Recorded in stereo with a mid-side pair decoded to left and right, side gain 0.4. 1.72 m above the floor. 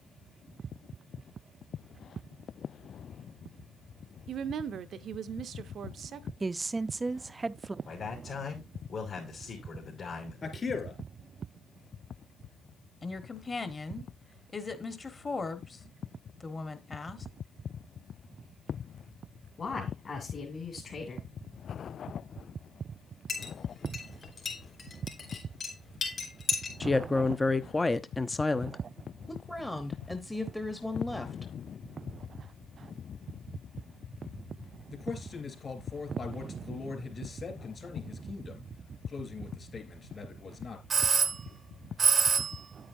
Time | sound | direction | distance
4.3 | a woman speaking | 65° right | 0.7 m
6.4 | a woman speaking | 30° right | 0.5 m
7.8 | a man speaking | 60° left | 3 m
10.4 | a man speaking | 40° left | 3 m
13.0 | a woman speaking | 30° left | 1.4 m
19.6 | a woman speaking | 40° left | 2.5 m
23.3 | a clink | 40° left | 3.5 m
26.8 | a woman speaking | 15° left | 0.6 m
29.3 | a woman speaking | 5° left | 0.9 m
34.9 | a man speaking | 40° left | 3 m
40.9 | a doorbell | 50° right | 0.7 m